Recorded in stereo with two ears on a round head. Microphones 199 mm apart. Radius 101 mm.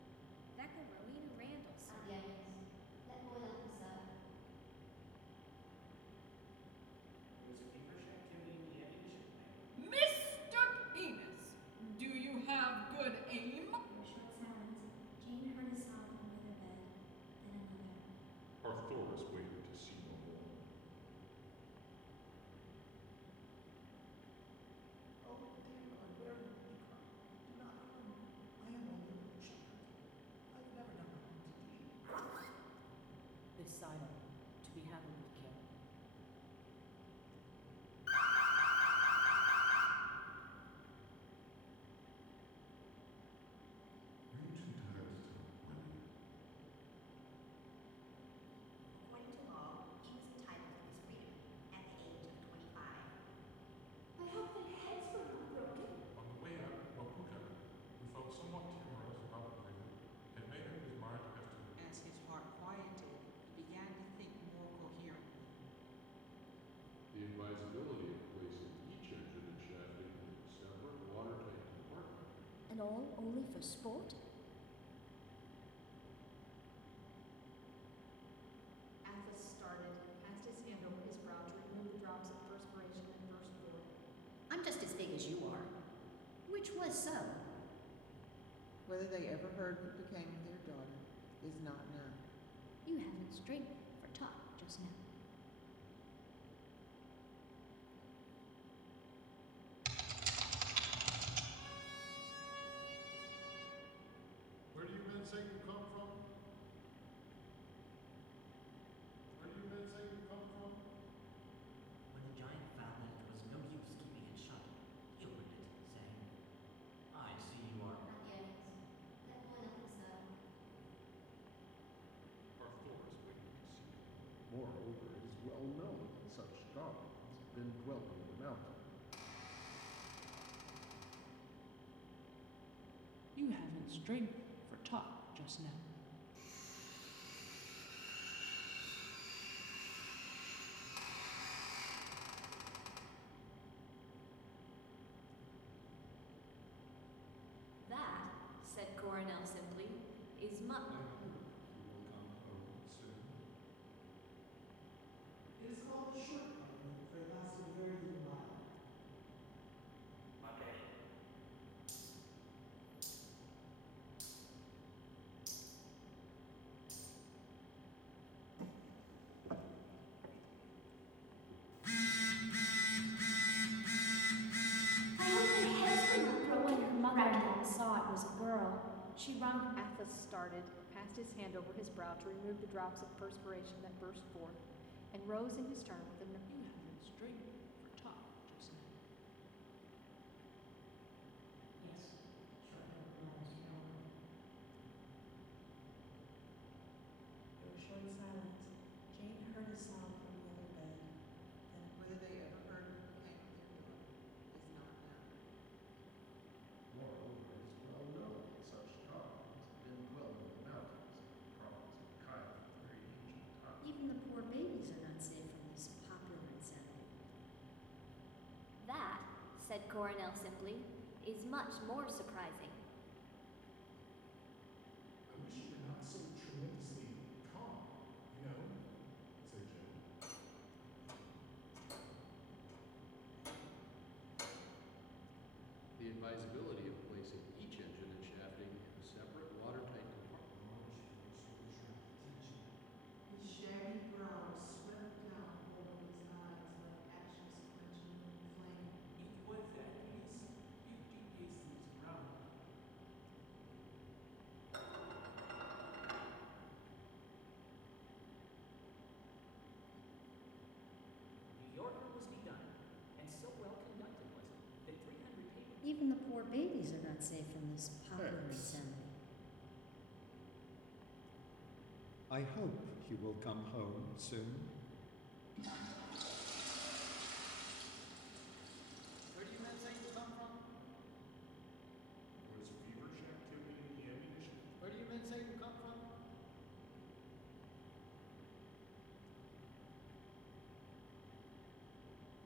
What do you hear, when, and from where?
0.5 s a woman speaking: 40° right (ahead or behind), 0.9 m
1.9 s a woman speaking: centre (ahead or behind), 3 m
7.4 s a man speaking: 40° right (ahead or behind), 4.5 m
9.8 s a shout: 30° right (ahead or behind), 0.6 m
13.9 s a woman speaking: 70° right (ahead or behind), 3.5 m
18.6 s a man speaking: 45° right (ahead or behind), 1.9 m
25.2 s a man speaking: 10° right (ahead or behind), 3.5 m
32.0 s a zipper: 55° right (ahead or behind), 1.2 m
33.6 s a woman speaking: 5° right (ahead or behind), 1.0 m
38.1 s an alarm: 55° left (ahead or behind), 1.4 m
44.3 s a man speaking: 65° right (ahead or behind), 4.5 m
48.9 s a woman speaking: 60° right (ahead or behind), 3 m
54.2 s a woman speaking: 65° right (ahead or behind), 1.8 m
56.2 s a man speaking: centre (ahead or behind), 4 m
61.8 s a woman speaking: 55° right (ahead or behind), 1.7 m
67.1 s a man speaking: 30° right (ahead or behind), 1.3 m
72.7 s a woman speaking: 20° left (ahead or behind), 0.7 m
79.0 s a woman speaking: 60° right (ahead or behind), 2 m
84.5 s a woman speaking: 45° right (ahead or behind), 1.3 m
88.9 s a woman speaking: 20° left (ahead or behind), 0.6 m
92.9 s a woman speaking: 40° left (ahead or behind), 0.8 m
99.8 s typing on a keyboard: 40° right (ahead or behind), 0.9 m
101.5 s a trumpet: 20° right (ahead or behind), 4.5 m
104.7 s a man speaking: 60° right (ahead or behind), 2 m
109.4 s a man speaking: 10° left (ahead or behind), 3 m
112.1 s a man speaking: 75° right (ahead or behind), 3 m
118.1 s a woman speaking: 45° right (ahead or behind), 4.5 m
122.6 s a man speaking: 50° right (ahead or behind), 1.8 m
124.5 s a man speaking: 15° left (ahead or behind), 0.8 m
129.1 s a squeak: 30° left (ahead or behind), 1.3 m
133.4 s a woman speaking: 30° right (ahead or behind), 0.7 m
136.3 s cutlery clinking: centre (ahead or behind), 5 m
141.0 s a squeak: 65° left (ahead or behind), 1.1 m
147.8 s a woman speaking: 50° right (ahead or behind), 1.6 m
150.9 s a man speaking: 50° right (ahead or behind), 3 m
155.6 s a woman speaking: 65° right (ahead or behind), 3.5 m
160.4 s a man speaking: 50° right (ahead or behind), 1.6 m
161.9 s a dropped coin: 20° right (ahead or behind), 4.5 m
168.6 s footsteps: 55° right (ahead or behind), 1.3 m; by 171.6 s 60° right (ahead or behind), 2 m
171.7 s a phone buzzing: 10° left (ahead or behind), 1.1 m
175.2 s a woman speaking: 75° right (ahead or behind), 3.5 m
176.5 s a woman speaking: 25° right (ahead or behind), 1.3 m
179.8 s a woman speaking: 5° left (ahead or behind), 0.8 m
186.5 s a woman speaking: 65° left (ahead or behind), 1.2 m
191.8 s a woman speaking: 65° right (ahead or behind), 2.5 m
197.6 s a woman speaking: 20° left (ahead or behind), 2.5 m
202.0 s a woman speaking: 60° right (ahead or behind), 2 m
206.9 s a man speaking: 55° right (ahead or behind), 3 m
213.8 s a woman speaking: 50° left (ahead or behind), 1.2 m
218.8 s a woman speaking: 5° right (ahead or behind), 0.9 m
225.3 s a man speaking: centre (ahead or behind), 2 m
230.2 s a rattle: 10° left (ahead or behind), 0.9 m
236.0 s a man speaking: 50° left (ahead or behind), 1.2 m
240.5 s a man speaking: 70° right (ahead or behind), 4 m
243.3 s a woman speaking: 80° right, 5 m
249.2 s a woman speaking: 75° right (ahead or behind), 4 m
254.7 s dishes clattering: 80° right, 1.9 m
261.5 s a man speaking: 15° left (ahead or behind), 2.5 m
265.8 s a woman speaking: 35° left (ahead or behind), 0.8 m
268.2 s a man speaking: 40° right (ahead or behind), 1.0 m
272.3 s a man speaking: 35° left (ahead or behind), 0.7 m
275.6 s a toilet flushing: 25° right (ahead or behind), 2.5 m
279.3 s a man speaking: 45° right (ahead or behind), 1.8 m
282.4 s a man speaking: 65° right (ahead or behind), 2.5 m
284.8 s a man speaking: 25° left (ahead or behind), 1.2 m